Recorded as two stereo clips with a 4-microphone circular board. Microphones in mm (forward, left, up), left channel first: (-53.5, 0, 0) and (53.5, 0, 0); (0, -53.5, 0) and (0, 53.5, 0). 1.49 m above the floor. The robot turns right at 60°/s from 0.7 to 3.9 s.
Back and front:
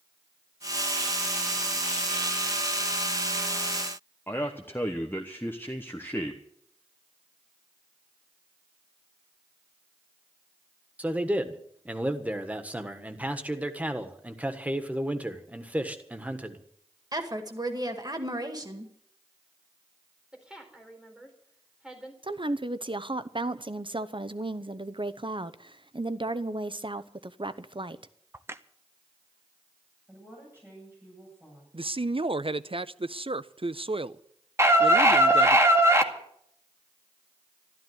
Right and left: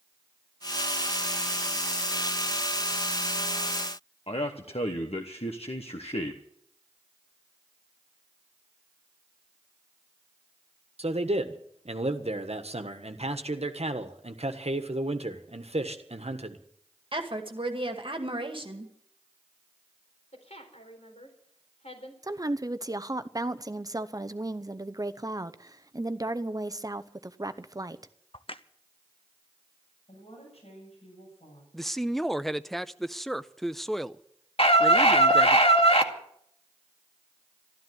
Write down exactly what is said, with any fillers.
I have to tell you that she has changed her shape. So they did, and lived there that summer, and pastured their cattle, and cut hay for the winter, and fished and hunted. Efforts worthy of admiration. The cat, I remember, had been... Sometimes we would see a hawk balancing himself on his wings under the gray cloud, and then darting away south with a rapid flight. And what a change you will find. The Signor had attached the serf to the soil. Religion grabbed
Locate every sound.
4.3 s a man speaking: 110° right, 1.1 m
11.0 s a man speaking: 75° left, 1.4 m
17.1 s a woman speaking: 55° left, 2 m
20.3 s a woman speaking: 80° right, 4 m
22.2 s a woman speaking: 35° left, 0.8 m
28.3 s a crack: 65° right, 0.7 m
30.1 s a woman speaking: 70° right, 9 m
31.7 s a man speaking: 5° right, 0.5 m
34.6 s a scream: 65° right, 2 m